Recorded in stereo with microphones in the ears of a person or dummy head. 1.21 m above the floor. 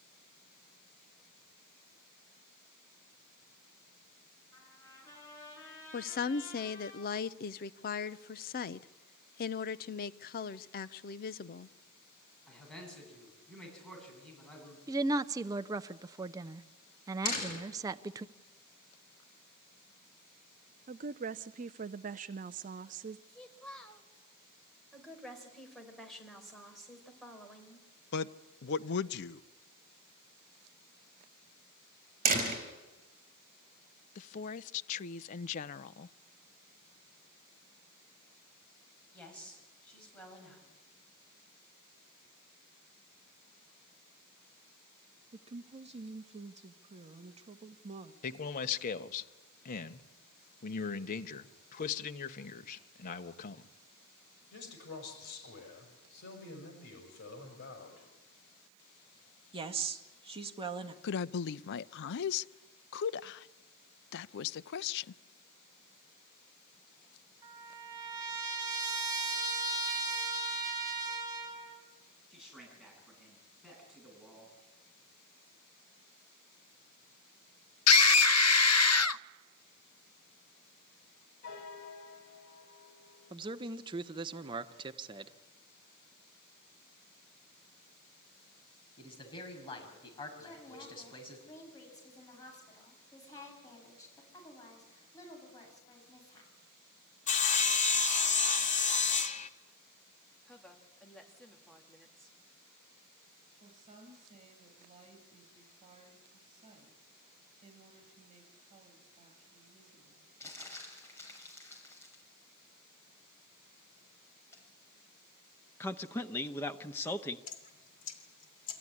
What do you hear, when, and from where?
4.5 s a trumpet: 20° left (ahead or behind), 9 m
5.9 s a woman speaking: 45° left (ahead or behind), 0.6 m
12.5 s a man speaking: 5° left (ahead or behind), 8.5 m
14.9 s a woman speaking: 20° right (ahead or behind), 0.6 m
17.2 s a door slam: 50° left (ahead or behind), 6.5 m
20.9 s a woman speaking: 40° right (ahead or behind), 0.5 m
23.3 s a child speaking: 5° left (ahead or behind), 2.5 m
24.9 s a woman speaking: centre (ahead or behind), 4.5 m
28.1 s a man speaking: 55° left (ahead or behind), 0.8 m
32.2 s a door slam: 45° right (ahead or behind), 5 m
34.1 s a woman speaking: 40° left (ahead or behind), 0.5 m
39.1 s a woman speaking: 10° left (ahead or behind), 8.5 m
45.3 s a woman speaking: 30° right (ahead or behind), 1.3 m
48.2 s a man speaking: 45° left (ahead or behind), 1.3 m
54.5 s a man speaking: 60° left (ahead or behind), 6.5 m
59.5 s a woman speaking: 25° right (ahead or behind), 1.9 m
61.0 s a woman speaking: 65° left (ahead or behind), 0.7 m
67.4 s a trumpet: 20° right (ahead or behind), 4 m
72.3 s a man speaking: centre (ahead or behind), 9.5 m
77.9 s a scream: 85° left, 0.5 m
81.4 s a piano: 65° left (ahead or behind), 5 m
83.3 s a man speaking: 25° right (ahead or behind), 1.0 m
89.0 s a man speaking: 25° left (ahead or behind), 6.5 m
90.4 s a woman speaking: 20° left (ahead or behind), 9 m
97.3 s sawing: 40° left (ahead or behind), 1.1 m
100.5 s a woman speaking: 5° left (ahead or behind), 3 m
103.6 s a woman speaking: 40° right (ahead or behind), 7 m
110.4 s crumpling: 20° left (ahead or behind), 6.5 m
115.8 s a man speaking: 15° left (ahead or behind), 0.9 m
117.5 s dripping: 45° left (ahead or behind), 3 m